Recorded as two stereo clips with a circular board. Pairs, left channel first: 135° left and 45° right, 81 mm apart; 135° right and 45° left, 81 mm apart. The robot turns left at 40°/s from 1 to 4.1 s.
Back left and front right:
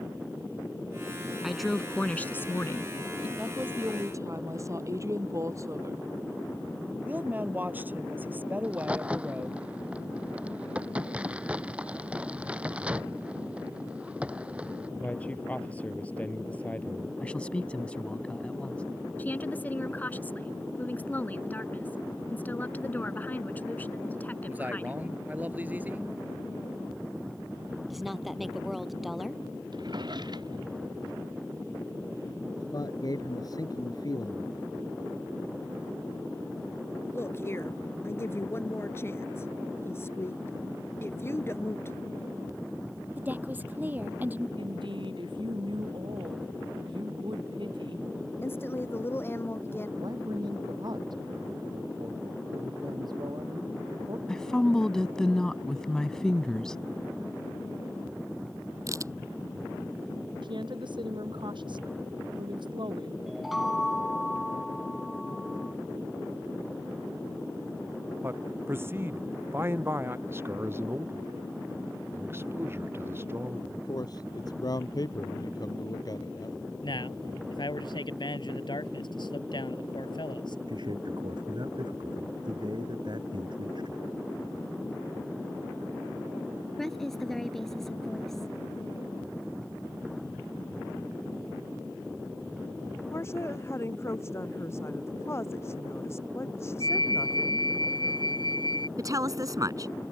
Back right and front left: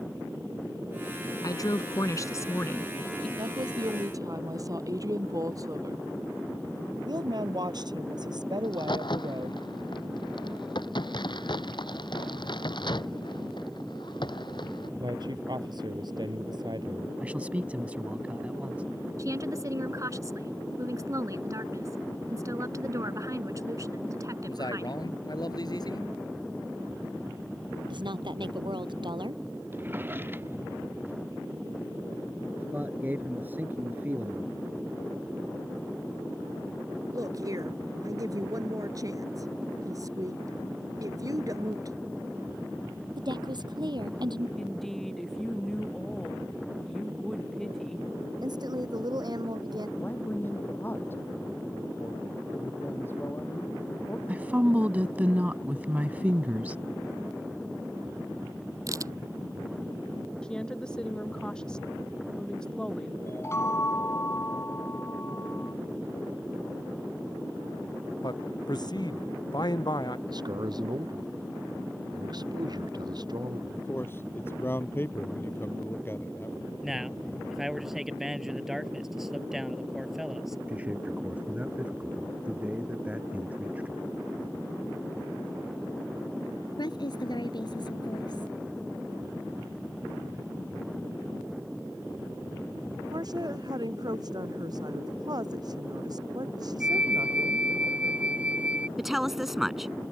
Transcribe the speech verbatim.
I drove Cornish this morning. That was the only time I saw Adrian Bolsover. The old man watched him as he sped away up the road. My chief officer was standing beside him. I shall speak to Mister Walcott at once. She entered the sitting room cautiously, moving slowly in the darkness, and stole up to the door behind which Lucian and the detective were hiding. Was I wrong, my lovely Zizi? Does not that make the world duller? The thought gave him a sinking feeling. Look here, I give you one more chance, he squeaked. If you don't... The deck was clear, and... Indeed, if you knew all, you would pity. Instantly, the little animal began whimpering for hut. I fumbled at the knot with my fingers. She entered the sitting room cautiously, moving slowly. But proceed. By and by, I... The scar is an old one. An exposure to the storm. Of course, it's brown paper when you come to look at it now. Now, if I were to take advantage of the darkness to slip down to the poor fellows. To shape your course without difficulty, the day that that ink reached you. Breath is the very basis of voice. Marcia had encroached on her side of the closet, she noticed, but she said nothing. But tell us this much.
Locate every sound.
1.4 s a woman speaking: 130° right; by 3.3 s 155° left
3.4 s a woman speaking: 30° left; by 6.1 s straight ahead
7.1 s a woman speaking: 20° left
8.6 s a crack: 120° right
15.0 s a man speaking: 65° left
17.2 s a man speaking: 85° left
19.2 s a woman speaking: 70° left
24.5 s a man speaking: 115° right
27.9 s a woman speaking: 40° left
29.7 s a drawer: 20° right
32.6 s a man speaking: 110° left
37.1 s a woman speaking: 80° left
43.2 s a woman speaking: 20° left
44.6 s a woman speaking: 50° right
48.4 s a woman speaking: 75° left
50.0 s a man speaking: 75° right
54.3 s a woman speaking: 65° left
58.9 s a crack: straight ahead
60.4 s a woman speaking: 55° right
63.3 s a chime: 135° right
68.2 s a man speaking: 105° right
70.3 s a man speaking: 15° left
73.7 s a man speaking: 165° left
76.8 s a man speaking: 130° left
80.7 s a man speaking: 30° right
86.8 s a woman speaking: 140° right
93.1 s a woman speaking: 75° left
96.8 s a flute: 30° right
99.0 s a woman speaking: 40° right